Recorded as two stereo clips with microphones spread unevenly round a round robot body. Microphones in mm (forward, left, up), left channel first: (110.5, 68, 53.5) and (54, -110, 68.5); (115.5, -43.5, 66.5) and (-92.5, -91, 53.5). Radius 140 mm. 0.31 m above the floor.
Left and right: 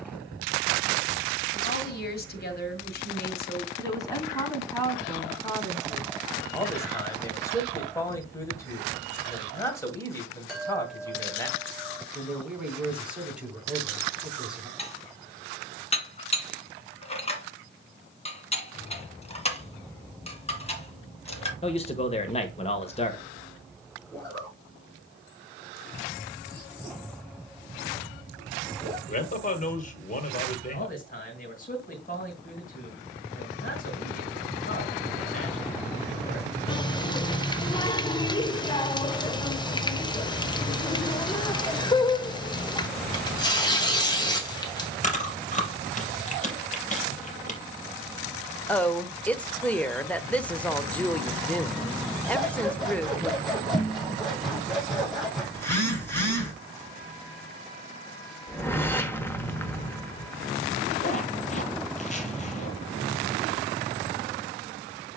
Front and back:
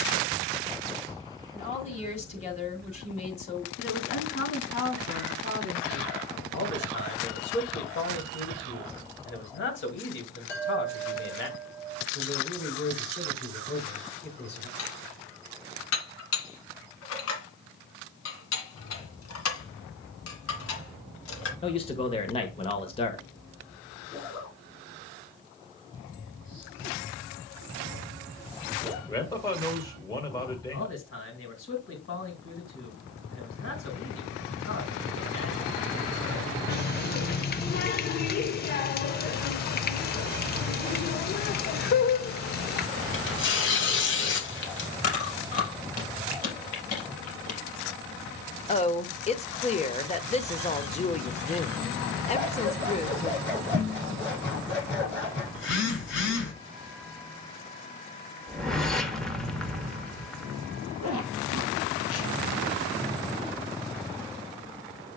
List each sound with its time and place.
1.5 s a woman speaking: 70° left, 1.8 m
3.8 s a woman speaking: 5° left, 3.5 m
6.5 s a man speaking: 5° left, 2.5 m
10.5 s a chime: 20° right, 4.5 m
12.2 s a man speaking: 20° right, 3.5 m
14.8 s dishes clattering: 20° left, 2 m
21.6 s a man speaking: 65° left, 1.2 m
24.1 s a zipper: straight ahead, 5.5 m
29.1 s a man speaking: 85° left, 1.8 m
30.7 s a man speaking: 35° left, 3.5 m
36.7 s a running tap: 20° left, 0.9 m
43.0 s tearing paper: 10° left, 2.5 m
45.0 s chewing: 25° left, 4 m
48.7 s a woman speaking: 10° left, 0.9 m
52.3 s scissors: 20° right, 4 m
55.5 s a phone buzzing: straight ahead, 4 m
58.5 s a whoosh: 105° left, 1.2 m
61.0 s a zipper: 25° left, 2.5 m